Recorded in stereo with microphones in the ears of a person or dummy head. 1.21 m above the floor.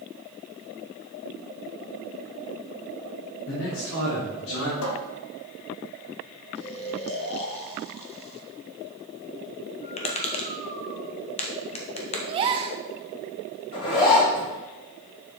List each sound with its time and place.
3.5 s a man speaking: 65° left (ahead or behind), 1.4 m; by 4.7 s 85° left, 2 m
4.8 s a cupboard door: 80° left, 1.1 m
6.5 s snoring: 35° left (ahead or behind), 1.4 m
10.0 s tapping: 35° left (ahead or behind), 0.9 m
12.3 s a gasp: 30° right (ahead or behind), 0.7 m
13.7 s a zipper: 30° left (ahead or behind), 3.5 m